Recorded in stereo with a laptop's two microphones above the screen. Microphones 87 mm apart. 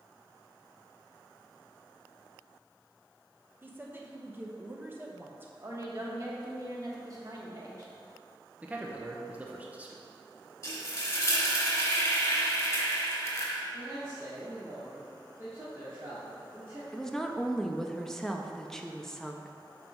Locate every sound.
3.6 s a woman speaking: 20° right (ahead or behind), 0.9 m
5.6 s a woman speaking: 40° right (ahead or behind), 1.4 m
8.6 s a man speaking: 15° right (ahead or behind), 0.7 m
10.6 s frying: 30° left (ahead or behind), 2 m
13.7 s a man speaking: 35° right (ahead or behind), 2 m
16.9 s a woman speaking: 5° left (ahead or behind), 0.9 m